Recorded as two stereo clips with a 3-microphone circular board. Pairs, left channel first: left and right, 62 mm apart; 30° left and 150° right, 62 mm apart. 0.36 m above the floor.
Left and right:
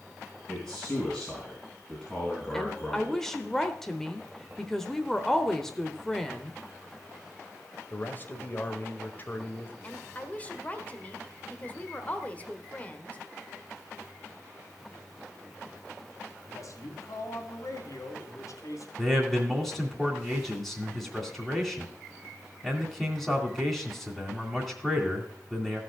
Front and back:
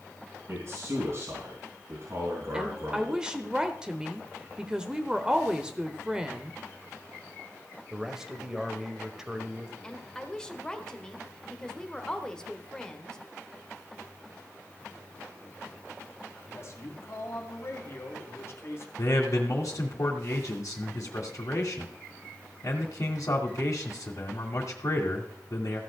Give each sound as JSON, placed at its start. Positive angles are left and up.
{"t": 0.5, "sound": "a man speaking", "azimuth_deg": 170, "distance_m": 4.0}
{"t": 2.5, "sound": "a woman speaking", "azimuth_deg": 165, "distance_m": 0.9}
{"t": 7.9, "sound": "a man speaking", "azimuth_deg": 130, "distance_m": 1.6}
{"t": 9.8, "sound": "a woman speaking", "azimuth_deg": 90, "distance_m": 1.3}
{"t": 16.4, "sound": "a man speaking", "azimuth_deg": 75, "distance_m": 3.0}
{"t": 19.0, "sound": "a man speaking", "azimuth_deg": -5, "distance_m": 2.0}